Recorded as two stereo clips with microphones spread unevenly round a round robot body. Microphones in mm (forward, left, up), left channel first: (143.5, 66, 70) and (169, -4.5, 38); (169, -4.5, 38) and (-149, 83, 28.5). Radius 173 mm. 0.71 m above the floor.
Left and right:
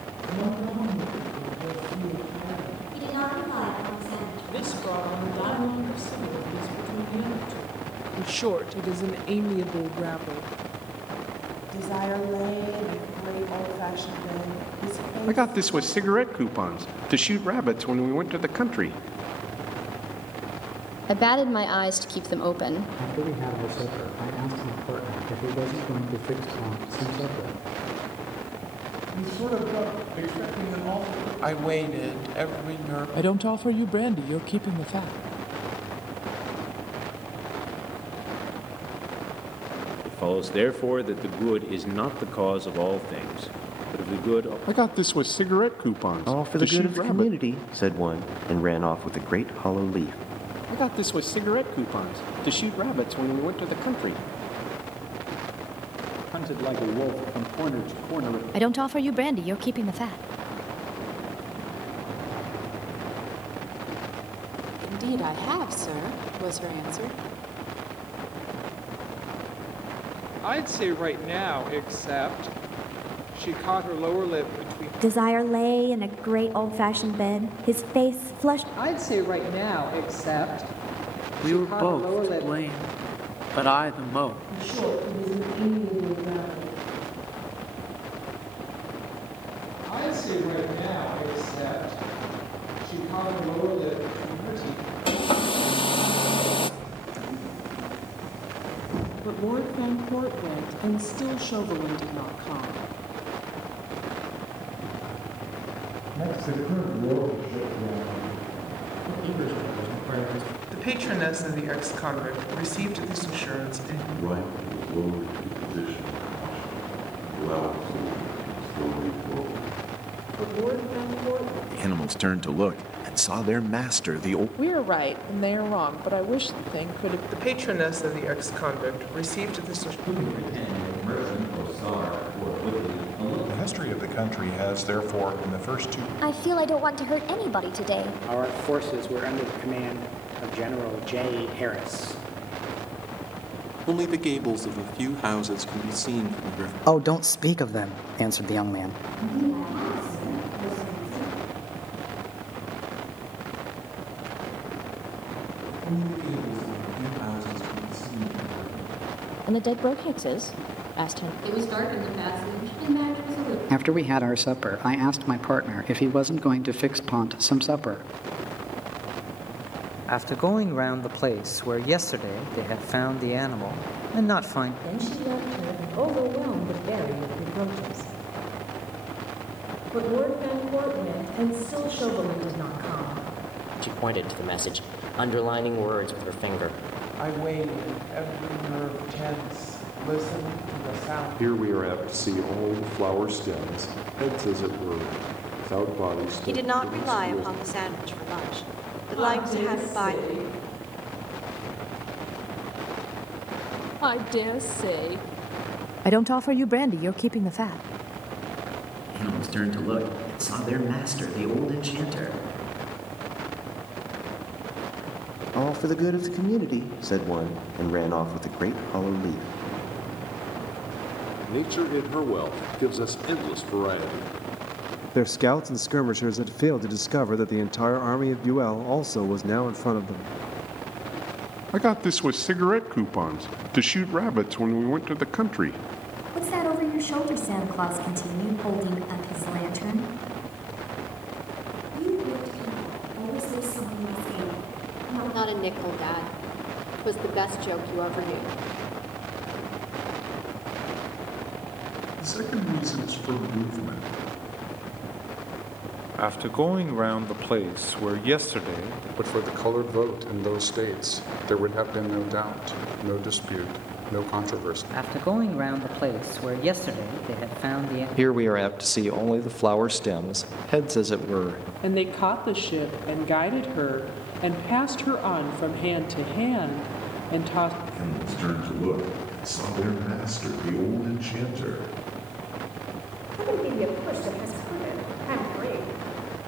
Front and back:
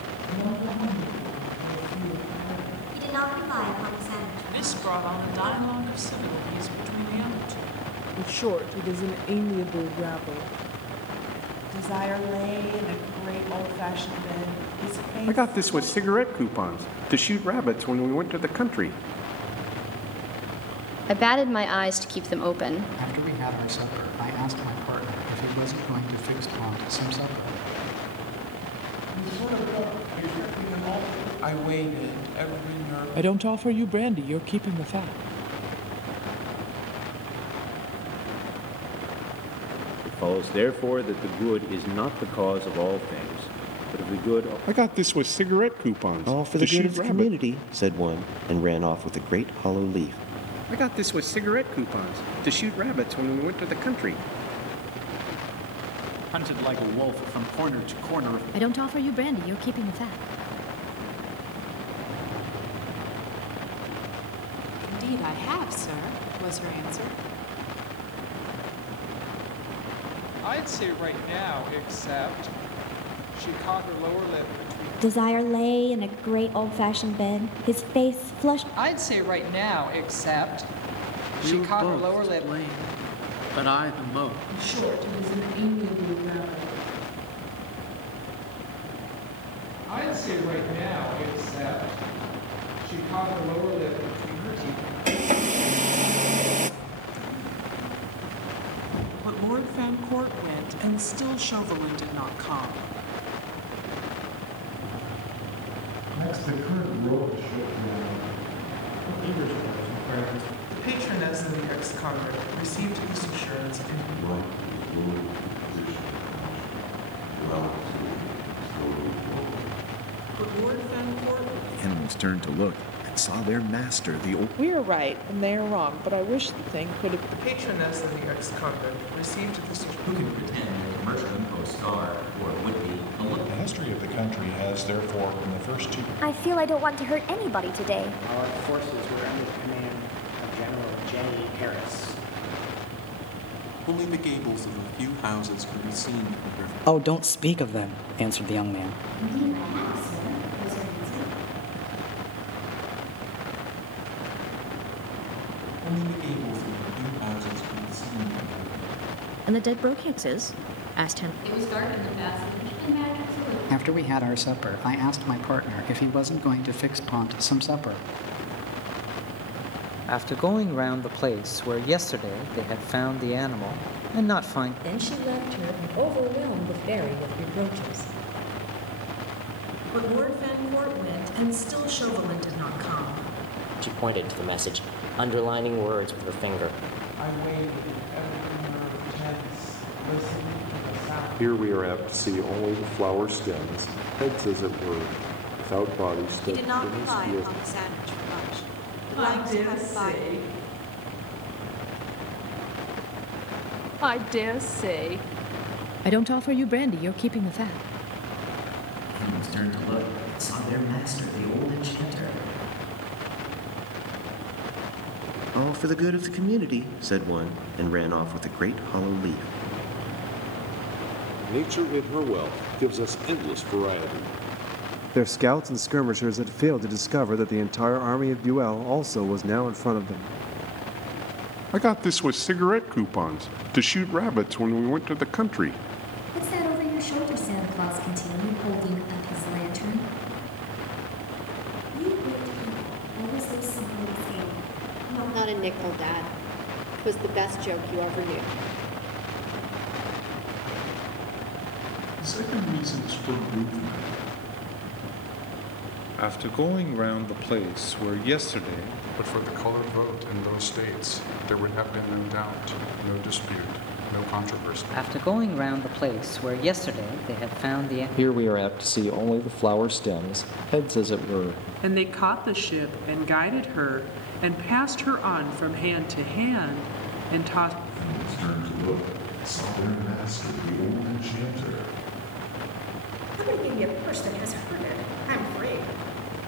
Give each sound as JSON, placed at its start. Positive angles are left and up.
{"t": 0.3, "sound": "a woman speaking", "azimuth_deg": -55, "distance_m": 9.5}
{"t": 2.9, "sound": "a woman speaking", "azimuth_deg": 125, "distance_m": 8.0}
{"t": 4.5, "sound": "a woman speaking", "azimuth_deg": 140, "distance_m": 2.5}
{"t": 8.2, "sound": "a woman speaking", "azimuth_deg": -95, "distance_m": 0.7}
{"t": 11.7, "sound": "a woman speaking", "azimuth_deg": 75, "distance_m": 6.0}
{"t": 15.3, "sound": "a man speaking", "azimuth_deg": -100, "distance_m": 1.2}
{"t": 21.1, "sound": "a woman speaking", "azimuth_deg": 75, "distance_m": 1.3}
{"t": 23.0, "sound": "a man speaking", "azimuth_deg": -175, "distance_m": 2.5}
{"t": 29.1, "sound": "a man speaking", "azimuth_deg": -25, "distance_m": 5.0}
{"t": 31.4, "sound": "a woman speaking", "azimuth_deg": 20, "distance_m": 4.5}
{"t": 33.2, "sound": "a woman speaking", "azimuth_deg": 100, "distance_m": 0.6}
{"t": 40.0, "sound": "a man speaking", "azimuth_deg": -100, "distance_m": 0.8}
{"t": 44.7, "sound": "a man speaking", "azimuth_deg": 105, "distance_m": 0.6}
{"t": 46.3, "sound": "a man speaking", "azimuth_deg": -150, "distance_m": 0.7}
{"t": 50.7, "sound": "a man speaking", "azimuth_deg": 115, "distance_m": 1.0}
{"t": 56.3, "sound": "a man speaking", "azimuth_deg": 170, "distance_m": 1.4}
{"t": 58.5, "sound": "a woman speaking", "azimuth_deg": -20, "distance_m": 0.6}
{"t": 64.8, "sound": "a woman speaking", "azimuth_deg": -60, "distance_m": 1.9}
{"t": 70.4, "sound": "a woman speaking", "azimuth_deg": -5, "distance_m": 1.6}
{"t": 75.0, "sound": "a woman speaking", "azimuth_deg": -85, "distance_m": 1.0}
{"t": 78.8, "sound": "a woman speaking", "azimuth_deg": 180, "distance_m": 1.5}
{"t": 81.4, "sound": "a woman speaking", "azimuth_deg": 35, "distance_m": 1.4}
{"t": 84.5, "sound": "a woman speaking", "azimuth_deg": -135, "distance_m": 4.5}
{"t": 89.9, "sound": "a woman speaking", "azimuth_deg": 80, "distance_m": 7.5}
{"t": 95.1, "sound": "a hair dryer", "azimuth_deg": 100, "distance_m": 0.9}
{"t": 96.8, "sound": "writing", "azimuth_deg": -20, "distance_m": 3.5}
{"t": 99.2, "sound": "a woman speaking", "azimuth_deg": 160, "distance_m": 1.6}
{"t": 106.2, "sound": "a man speaking", "azimuth_deg": -150, "distance_m": 4.0}
{"t": 109.1, "sound": "a man speaking", "azimuth_deg": -85, "distance_m": 8.5}
{"t": 110.7, "sound": "a woman speaking", "azimuth_deg": 10, "distance_m": 6.0}
{"t": 114.1, "sound": "a man speaking", "azimuth_deg": 10, "distance_m": 8.0}
{"t": 120.4, "sound": "a woman speaking", "azimuth_deg": -145, "distance_m": 2.5}
{"t": 121.7, "sound": "a man speaking", "azimuth_deg": -40, "distance_m": 0.6}
{"t": 124.6, "sound": "a woman speaking", "azimuth_deg": 95, "distance_m": 0.9}
{"t": 127.3, "sound": "a woman speaking", "azimuth_deg": 10, "distance_m": 3.5}
{"t": 130.1, "sound": "a man speaking", "azimuth_deg": -145, "distance_m": 6.0}
{"t": 133.5, "sound": "a man speaking", "azimuth_deg": 55, "distance_m": 3.5}
{"t": 136.2, "sound": "a woman speaking", "azimuth_deg": 70, "distance_m": 1.2}
{"t": 138.3, "sound": "a man speaking", "azimuth_deg": 10, "distance_m": 2.5}
{"t": 143.9, "sound": "a man speaking", "azimuth_deg": 0, "distance_m": 2.0}
{"t": 146.9, "sound": "a man speaking", "azimuth_deg": 55, "distance_m": 0.7}
{"t": 149.1, "sound": "a woman speaking", "azimuth_deg": -130, "distance_m": 7.5}
{"t": 155.8, "sound": "a man speaking", "azimuth_deg": -125, "distance_m": 5.0}
{"t": 159.5, "sound": "a woman speaking", "azimuth_deg": 130, "distance_m": 0.5}
{"t": 161.4, "sound": "a woman speaking", "azimuth_deg": -45, "distance_m": 9.5}
{"t": 163.7, "sound": "a man speaking", "azimuth_deg": -10, "distance_m": 1.2}
{"t": 170.1, "sound": "a man speaking", "azimuth_deg": 55, "distance_m": 0.9}
{"t": 174.8, "sound": "a woman speaking", "azimuth_deg": -130, "distance_m": 2.5}
{"t": 179.9, "sound": "a woman speaking", "azimuth_deg": -140, "distance_m": 3.5}
{"t": 183.8, "sound": "a man speaking", "azimuth_deg": 90, "distance_m": 1.9}
{"t": 187.2, "sound": "a woman speaking", "azimuth_deg": 15, "distance_m": 4.0}
{"t": 191.4, "sound": "a man speaking", "azimuth_deg": -115, "distance_m": 1.8}
{"t": 196.5, "sound": "a woman speaking", "azimuth_deg": 25, "distance_m": 3.0}
{"t": 199.2, "sound": "a woman speaking", "azimuth_deg": 105, "distance_m": 8.0}
{"t": 204.0, "sound": "a woman speaking", "azimuth_deg": 80, "distance_m": 1.5}
{"t": 206.1, "sound": "a woman speaking", "azimuth_deg": 30, "distance_m": 0.5}
{"t": 209.1, "sound": "a man speaking", "azimuth_deg": 5, "distance_m": 8.5}
{"t": 215.6, "sound": "a man speaking", "azimuth_deg": 155, "distance_m": 1.2}
{"t": 221.5, "sound": "a man speaking", "azimuth_deg": 95, "distance_m": 1.8}
{"t": 225.2, "sound": "a man speaking", "azimuth_deg": 105, "distance_m": 0.5}
{"t": 231.7, "sound": "a man speaking", "azimuth_deg": -110, "distance_m": 0.6}
{"t": 236.3, "sound": "a woman speaking", "azimuth_deg": 50, "distance_m": 5.5}
{"t": 241.9, "sound": "a woman speaking", "azimuth_deg": -90, "distance_m": 8.0}
{"t": 245.3, "sound": "a woman speaking", "azimuth_deg": 95, "distance_m": 2.5}
{"t": 252.2, "sound": "a man speaking", "azimuth_deg": 60, "distance_m": 7.0}
{"t": 256.2, "sound": "a man speaking", "azimuth_deg": -65, "distance_m": 1.1}
{"t": 259.2, "sound": "a man speaking", "azimuth_deg": -50, "distance_m": 2.0}
{"t": 264.9, "sound": "a man speaking", "azimuth_deg": -105, "distance_m": 1.3}
{"t": 268.2, "sound": "a man speaking", "azimuth_deg": -70, "distance_m": 0.9}
{"t": 271.8, "sound": "a woman speaking", "azimuth_deg": 125, "distance_m": 1.5}
{"t": 277.8, "sound": "a man speaking", "azimuth_deg": 25, "distance_m": 10.0}
{"t": 283.4, "sound": "a woman speaking", "azimuth_deg": -135, "distance_m": 3.5}